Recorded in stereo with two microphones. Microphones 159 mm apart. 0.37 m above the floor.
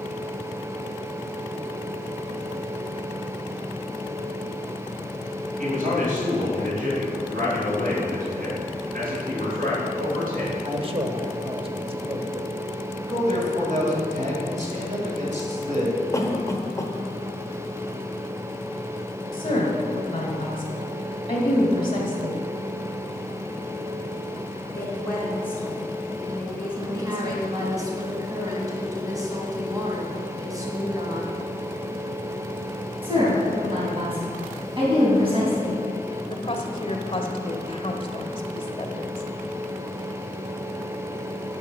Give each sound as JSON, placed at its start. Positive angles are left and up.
{"t": 5.6, "sound": "a man speaking", "side_deg": -60, "distance_m": 2.0}
{"t": 10.6, "sound": "a man speaking", "side_deg": -40, "distance_m": 1.0}
{"t": 13.1, "sound": "a man speaking", "side_deg": -55, "distance_m": 2.5}
{"t": 16.1, "sound": "a cough", "side_deg": 20, "distance_m": 1.0}
{"t": 19.3, "sound": "a woman speaking", "side_deg": 35, "distance_m": 1.7}
{"t": 24.7, "sound": "a woman speaking", "side_deg": 15, "distance_m": 3.5}
{"t": 26.8, "sound": "a woman speaking", "side_deg": -25, "distance_m": 2.5}
{"t": 33.0, "sound": "a woman speaking", "side_deg": -35, "distance_m": 3.5}
{"t": 36.3, "sound": "a woman speaking", "side_deg": 40, "distance_m": 1.1}